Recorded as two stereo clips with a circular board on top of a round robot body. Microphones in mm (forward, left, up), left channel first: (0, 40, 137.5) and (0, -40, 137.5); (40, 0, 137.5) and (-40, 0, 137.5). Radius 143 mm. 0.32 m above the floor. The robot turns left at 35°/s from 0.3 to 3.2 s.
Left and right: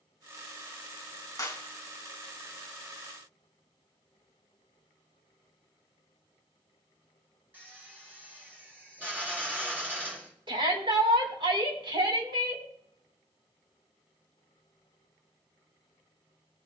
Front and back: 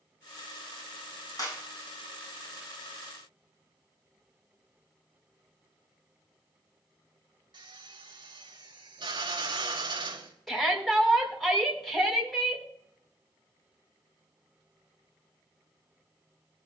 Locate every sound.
1.4 s a clap: 40° left, 3 m; by 1.7 s 30° left, 3 m
7.5 s a drill: 155° right, 4.5 m
10.5 s a shout: 90° right, 4 m